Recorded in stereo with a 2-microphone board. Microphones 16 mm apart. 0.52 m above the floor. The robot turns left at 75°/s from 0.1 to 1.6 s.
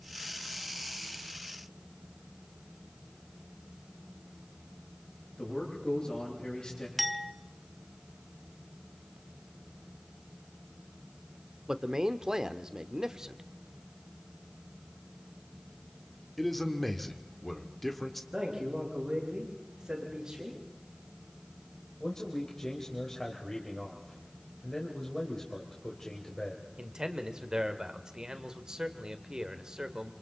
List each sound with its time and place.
5.4 s a man speaking: 70° left (ahead or behind), 9.5 m
7.0 s a clink: 5° right (ahead or behind), 0.9 m
11.7 s a man speaking: 50° right (ahead or behind), 1.0 m
16.4 s a man speaking: 10° left (ahead or behind), 1.7 m
18.3 s a man speaking: 55° right (ahead or behind), 8.5 m
22.0 s a man speaking: 35° left (ahead or behind), 3 m
26.8 s a man speaking: 60° right (ahead or behind), 1.8 m